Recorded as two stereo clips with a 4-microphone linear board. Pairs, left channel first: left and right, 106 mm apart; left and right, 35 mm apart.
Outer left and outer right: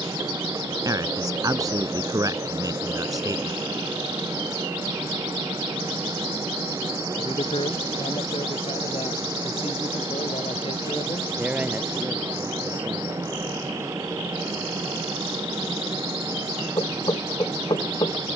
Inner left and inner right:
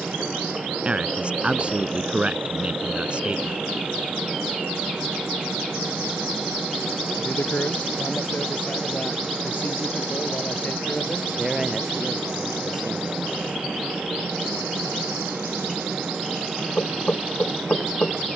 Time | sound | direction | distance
0.8 | a man speaking | 35° right (ahead or behind) | ?
7.2 | a man speaking | 60° left (ahead or behind) | ?
11.4 | a man speaking | 15° right (ahead or behind) | ?
16.8 | knocking | 45° left (ahead or behind) | ?